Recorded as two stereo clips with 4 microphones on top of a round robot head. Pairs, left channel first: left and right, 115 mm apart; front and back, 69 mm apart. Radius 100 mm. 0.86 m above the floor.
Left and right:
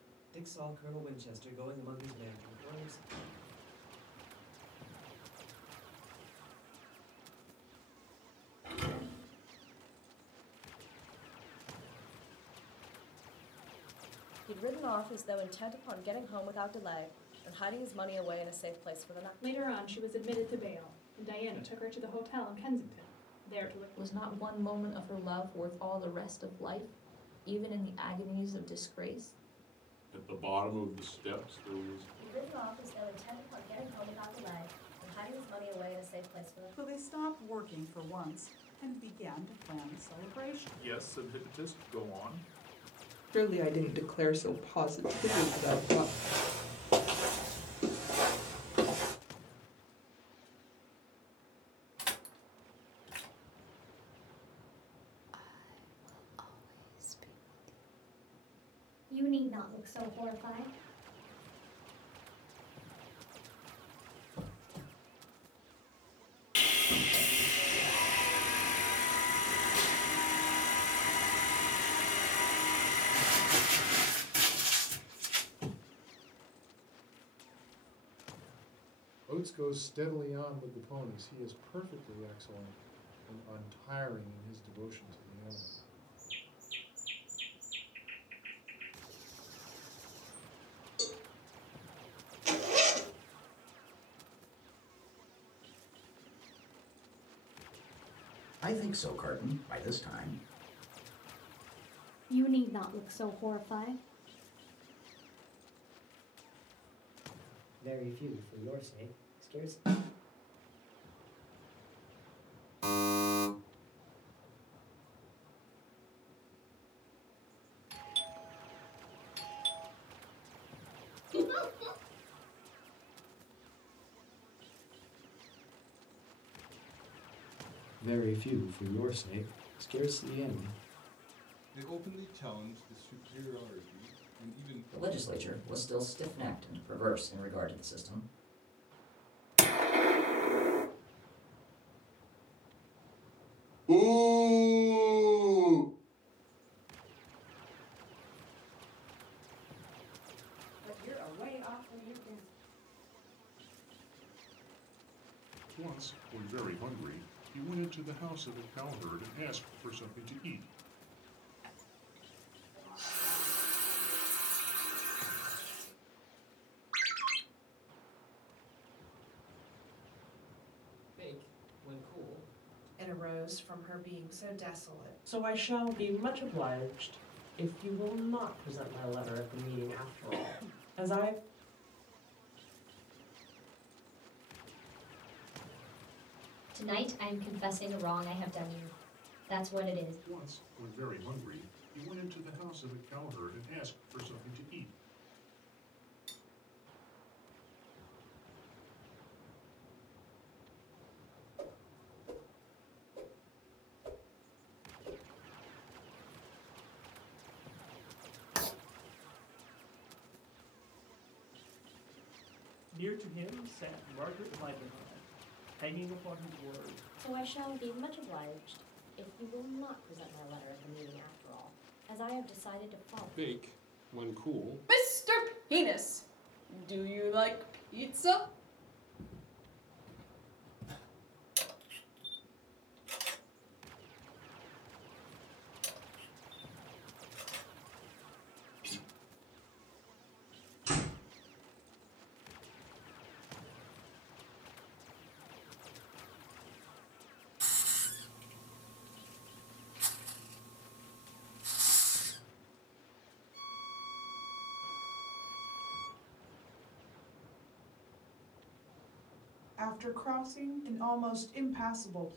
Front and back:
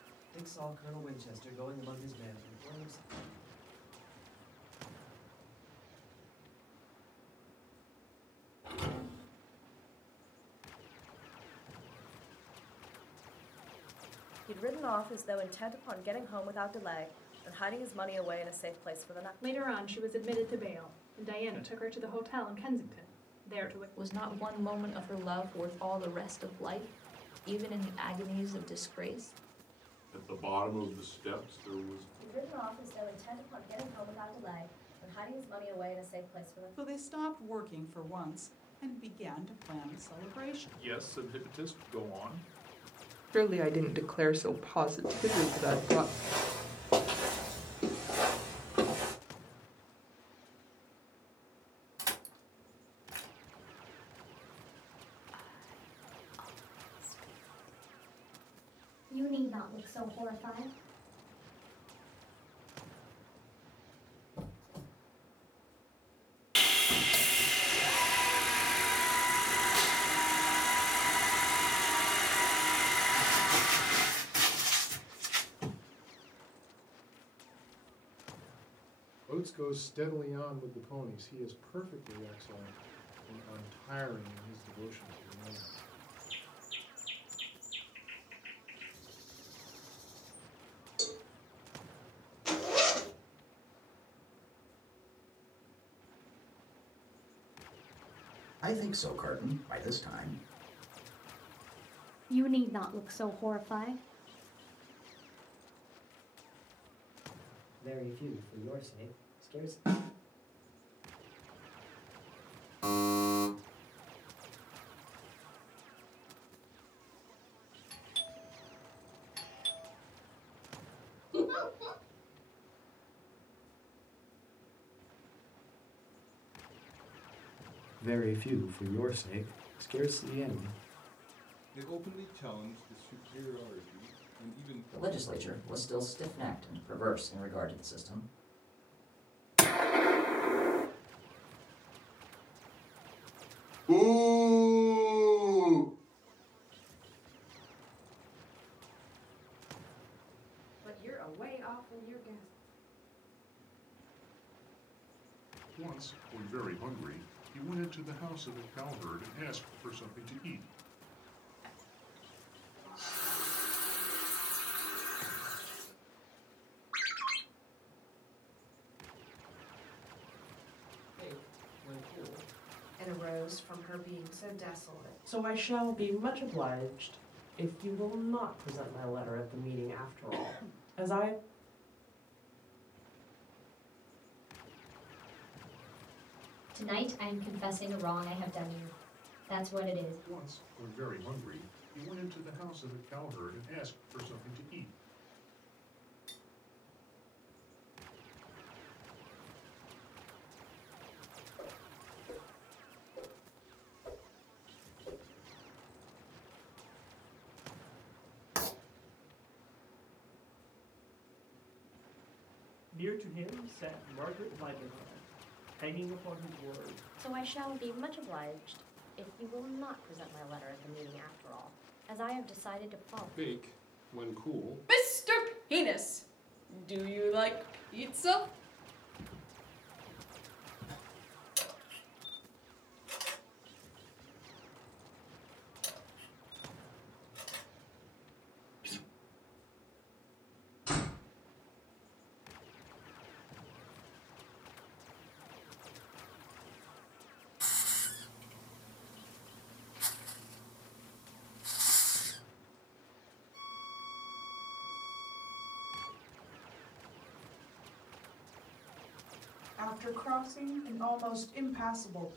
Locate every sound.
0.3 s a man speaking: 80° right, 1.7 m
3.1 s a gunshot: 105° right, 1.9 m
8.6 s a thud: 105° right, 2 m
14.5 s a woman speaking: 60° left, 0.6 m
19.4 s a woman speaking: 110° left, 0.8 m
24.0 s a woman speaking: 90° left, 1.0 m
30.1 s a man speaking: 100° right, 1.6 m
32.2 s a woman speaking: 110° right, 1.7 m
36.8 s a woman speaking: 90° left, 0.9 m
40.8 s a man speaking: 135° left, 0.9 m
43.3 s a woman speaking: 110° left, 0.7 m
45.0 s footsteps: 15° right, 1.0 m; by 49.1 s 100° right, 2.5 m
52.0 s crushing: 170° right, 1.4 m
55.3 s whispering: 50° right, 0.7 m
59.1 s a woman speaking: 110° right, 1.9 m
64.4 s a squeak: 110° right, 1.1 m
66.5 s sawing: 85° left, 0.6 m
73.1 s crumpling: 100° right, 1.6 m
79.3 s a man speaking: 65° right, 1.1 m
85.5 s a bird: 95° right, 1.9 m
91.0 s a cowbell: 160° left, 1.3 m
92.5 s a zipper: 85° right, 0.6 m
98.6 s a man speaking: 160° left, 1.3 m
102.3 s a woman speaking: 80° left, 0.5 m
107.8 s a man speaking: 105° right, 1.8 m
109.8 s a snare drum: 125° right, 1.5 m
112.8 s a buzzer: 110° right, 1.8 m
117.9 s a doorbell: 85° right, 2.5 m
121.3 s a giggle: 130° right, 1.1 m
128.0 s a man speaking: 60° left, 0.8 m
131.7 s a man speaking: 45° right, 1.1 m
134.9 s a man speaking: 60° right, 1.9 m
139.6 s a gunshot: 85° right, 0.7 m
143.9 s a shout: 105° right, 1.5 m
150.8 s a woman speaking: 65° right, 1.8 m
155.8 s a man speaking: 85° right, 0.7 m
161.6 s a running tap: 85° right, 1.2 m
166.9 s a ringtone: 110° right, 0.5 m
171.2 s a man speaking: 80° right, 1.5 m
173.0 s a woman speaking: 75° right, 2.0 m
175.3 s a woman speaking: 110° right, 1.8 m
180.3 s a cough: 25° right, 0.7 m
186.7 s a woman speaking: 105° right, 2.0 m
190.2 s a man speaking: 90° right, 1.7 m
196.3 s cutlery clinking: 55° right, 1.5 m
201.6 s a whoosh: 50° right, 1.0 m
208.6 s writing: 135° right, 1.0 m
212.9 s a man speaking: 120° right, 1.0 m
217.2 s a woman speaking: 105° left, 0.9 m
223.4 s a man speaking: 80° right, 0.7 m
224.9 s a shout: 100° right, 0.7 m
229.2 s footsteps: 115° left, 0.9 m; by 231.1 s 40° right, 1.1 m
231.6 s a camera shutter: 95° right, 1.3 m
235.8 s a camera shutter: 120° right, 0.7 m
238.8 s a guitar: 80° right, 1.2 m
240.9 s a door slam: 75° right, 1.0 m
247.6 s a hiss: 90° right, 1.6 m
253.5 s a violin: 135° right, 1.0 m
259.8 s a woman speaking: 95° right, 2 m